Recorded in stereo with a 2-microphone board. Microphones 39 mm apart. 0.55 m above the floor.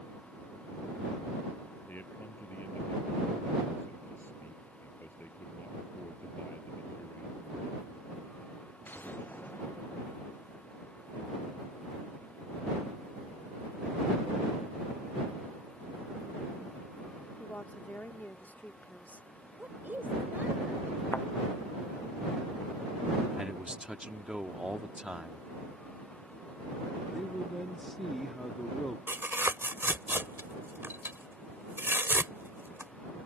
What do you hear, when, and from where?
1.9 s a man speaking: 60° left (ahead or behind)
8.8 s an explosion: 55° left (ahead or behind)
17.4 s a woman speaking: 45° left (ahead or behind)
19.6 s a woman speaking: 55° right (ahead or behind)
21.1 s a thud: 80° left
23.4 s a man speaking: 25° right (ahead or behind)
27.1 s a man speaking: 15° left (ahead or behind)
29.1 s tearing paper: 85° right